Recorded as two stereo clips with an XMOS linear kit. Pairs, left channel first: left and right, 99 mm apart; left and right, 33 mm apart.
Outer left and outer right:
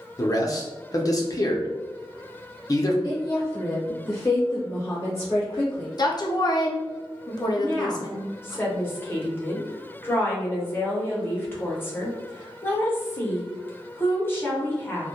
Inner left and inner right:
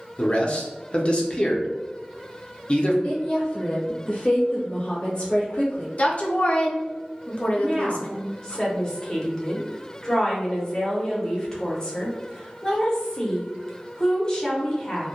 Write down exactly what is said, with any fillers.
The rest have disappeared. Either in Yathrib, the faith of Muhammad spread quickly. Doctor Warren, reported the policeman, said Miss Katydid, drawing an azalea leaf towards her. Let us see. Whom shall we have?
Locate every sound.
0.2 s a man speaking: 35° left (ahead or behind), 0.6 m
3.0 s a woman speaking: 30° left (ahead or behind), 0.8 m
6.0 s a woman speaking: 40° left (ahead or behind), 0.6 m
7.6 s a woman speaking: 20° left (ahead or behind), 0.8 m